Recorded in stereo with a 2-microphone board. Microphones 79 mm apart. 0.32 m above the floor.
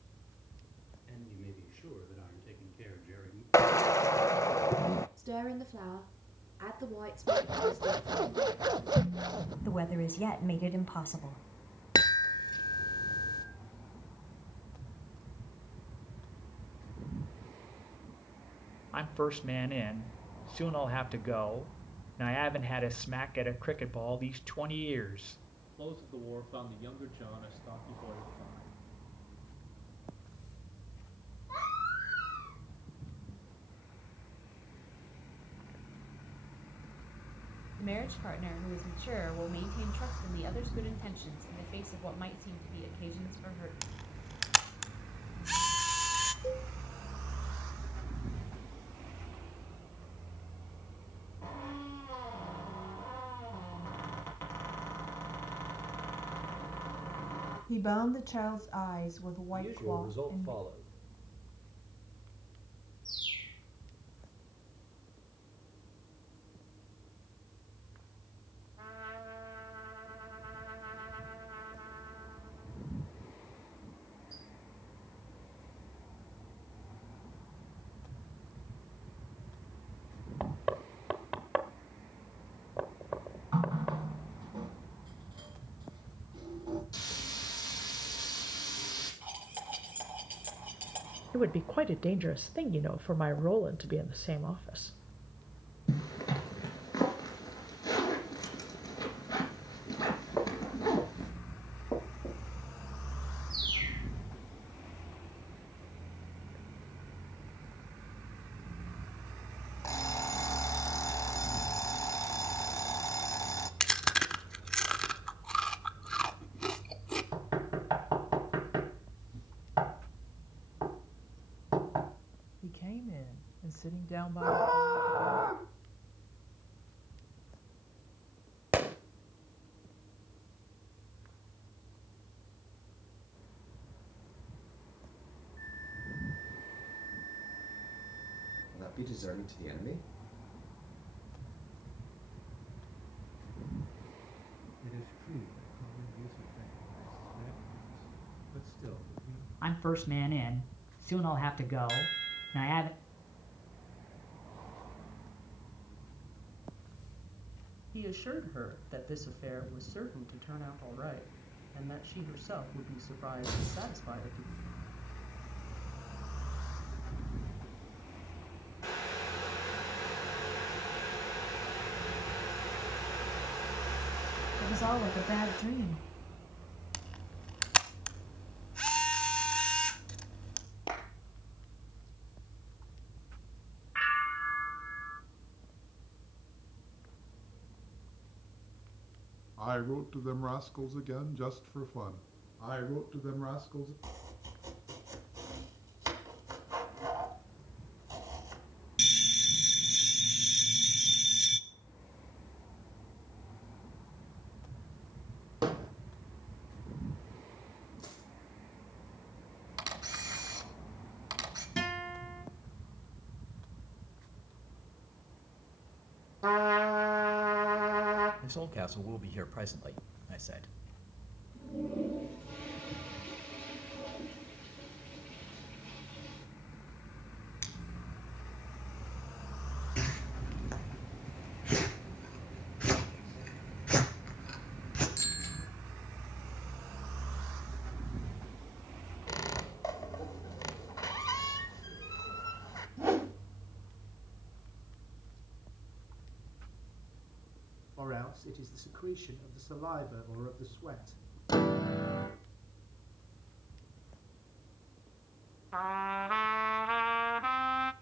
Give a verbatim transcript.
And you may be sure that I'm taking care of Jerry. Stir in the flour. Add the whites. The weather as yet made it impossible. I'm first man in. Soon I'll have to go. And I haven't had a smack at a cricket ball these twenty years. The close of the war found the younger John a stocky boy of five. The marriage partner who is mature will maintain trust in the other's good intentions in the face of what might seem to be occasions for hurt. He bound the child's eyes with a white cloth. The result and followed. It would be quite a dangerous thing, you know, for my Roland to be in the same office. Came in and sitting down by the fire together. Will that be deserting to the enemy? It is true that common abusive recognizes bad ones, but still the real... I'm first man in. Soon I'll have to go. And I haven't... He assured her that this affair was certain to turn out all right, and that she herself would be surprised and satisfied at the... It was all like a bad dream. I wrote to them rascals again just for fun. I wrote to them rascals. Miss Oldcastle will be here presently, I said. Or else it is the secretion of the saliva or of the sweat.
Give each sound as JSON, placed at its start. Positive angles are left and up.
{"t": 1.1, "sound": "a man speaking", "side_deg": 15, "distance_m": 6.5}
{"t": 3.5, "sound": "a drill", "side_deg": 40, "distance_m": 0.6}
{"t": 5.2, "sound": "a woman speaking", "side_deg": -45, "distance_m": 5.5}
{"t": 7.3, "sound": "scissors", "side_deg": -60, "distance_m": 0.6}
{"t": 9.7, "sound": "a woman speaking", "side_deg": 25, "distance_m": 1.7}
{"t": 11.9, "sound": "a chime", "side_deg": 65, "distance_m": 1.4}
{"t": 18.9, "sound": "a man speaking", "side_deg": 15, "distance_m": 1.3}
{"t": 25.6, "sound": "a man speaking", "side_deg": -70, "distance_m": 4.5}
{"t": 31.5, "sound": "a baby crying", "side_deg": 40, "distance_m": 9.0}
{"t": 37.8, "sound": "a woman speaking", "side_deg": 25, "distance_m": 1.8}
{"t": 43.8, "sound": "a camera shutter", "side_deg": 0, "distance_m": 1.1}
{"t": 46.4, "sound": "a cowbell", "side_deg": 30, "distance_m": 7.0}
{"t": 51.4, "sound": "a squeak", "side_deg": 30, "distance_m": 5.5}
{"t": 57.7, "sound": "a woman speaking", "side_deg": 45, "distance_m": 2.0}
{"t": 59.5, "sound": "a man speaking", "side_deg": -50, "distance_m": 6.5}
{"t": 63.0, "sound": "a bird", "side_deg": 80, "distance_m": 1.9}
{"t": 68.8, "sound": "a trumpet", "side_deg": -70, "distance_m": 5.0}
{"t": 74.3, "sound": "a squeak", "side_deg": 40, "distance_m": 5.5}
{"t": 80.4, "sound": "knocking", "side_deg": -5, "distance_m": 1.4}
{"t": 83.5, "sound": "a running tap", "side_deg": -70, "distance_m": 2.0}
{"t": 86.9, "sound": "frying", "side_deg": 55, "distance_m": 4.5}
{"t": 89.2, "sound": "cutlery clinking", "side_deg": -25, "distance_m": 4.5}
{"t": 91.3, "sound": "a woman speaking", "side_deg": -20, "distance_m": 0.9}
{"t": 95.9, "sound": "a zipper", "side_deg": 55, "distance_m": 3.5}
{"t": 100.4, "sound": "footsteps", "side_deg": 40, "distance_m": 7.5}
{"t": 103.5, "sound": "a bird", "side_deg": -65, "distance_m": 2.5}
{"t": 109.8, "sound": "an alarm clock", "side_deg": 40, "distance_m": 1.1}
{"t": 113.8, "sound": "chewing", "side_deg": 10, "distance_m": 1.0}
{"t": 117.3, "sound": "knocking", "side_deg": -60, "distance_m": 2.0}
{"t": 122.6, "sound": "a woman speaking", "side_deg": 35, "distance_m": 1.2}
{"t": 124.4, "sound": "a scream", "side_deg": -55, "distance_m": 3.5}
{"t": 128.7, "sound": "a gunshot", "side_deg": -25, "distance_m": 1.4}
{"t": 135.6, "sound": "a flute", "side_deg": 45, "distance_m": 1.4}
{"t": 138.7, "sound": "a man speaking", "side_deg": 55, "distance_m": 5.5}
{"t": 144.8, "sound": "a man speaking", "side_deg": -45, "distance_m": 5.0}
{"t": 149.6, "sound": "a man speaking", "side_deg": 30, "distance_m": 2.5}
{"t": 151.9, "sound": "a chime", "side_deg": 5, "distance_m": 3.0}
{"t": 157.9, "sound": "a woman speaking", "side_deg": -50, "distance_m": 2.5}
{"t": 163.4, "sound": "tearing paper", "side_deg": 65, "distance_m": 9.0}
{"t": 168.8, "sound": "boiling", "side_deg": 40, "distance_m": 5.0}
{"t": 174.6, "sound": "a woman speaking", "side_deg": 35, "distance_m": 2.5}
{"t": 176.9, "sound": "a camera shutter", "side_deg": 15, "distance_m": 0.9}
{"t": 180.9, "sound": "a clap", "side_deg": 80, "distance_m": 6.5}
{"t": 183.9, "sound": "a bell", "side_deg": 15, "distance_m": 0.7}
{"t": 189.6, "sound": "a man speaking", "side_deg": 0, "distance_m": 2.5}
{"t": 192.6, "sound": "a man speaking", "side_deg": 10, "distance_m": 4.0}
{"t": 194.0, "sound": "chopping", "side_deg": -45, "distance_m": 2.5}
{"t": 199.0, "sound": "a bell", "side_deg": -5, "distance_m": 1.1}
{"t": 205.6, "sound": "hammering", "side_deg": -70, "distance_m": 2.5}
{"t": 208.0, "sound": "a dropped coin", "side_deg": 60, "distance_m": 9.0}
{"t": 209.8, "sound": "a camera shutter", "side_deg": -60, "distance_m": 2.0}
{"t": 211.8, "sound": "a guitar", "side_deg": 5, "distance_m": 4.0}
{"t": 216.4, "sound": "a trumpet", "side_deg": -45, "distance_m": 3.0}
{"t": 218.4, "sound": "a man speaking", "side_deg": -35, "distance_m": 1.6}
{"t": 221.6, "sound": "a toilet flushing", "side_deg": 20, "distance_m": 5.0}
{"t": 227.6, "sound": "scissors", "side_deg": 30, "distance_m": 3.0}
{"t": 230.0, "sound": "a whoosh", "side_deg": 15, "distance_m": 3.5}
{"t": 235.2, "sound": "a bicycle bell", "side_deg": 35, "distance_m": 5.0}
{"t": 239.3, "sound": "a squeak", "side_deg": 50, "distance_m": 1.4}
{"t": 243.0, "sound": "a whoosh", "side_deg": -35, "distance_m": 1.9}
{"t": 248.0, "sound": "a man speaking", "side_deg": -65, "distance_m": 3.5}
{"t": 251.5, "sound": "a piano", "side_deg": 60, "distance_m": 1.6}
{"t": 255.7, "sound": "a trumpet", "side_deg": -5, "distance_m": 0.7}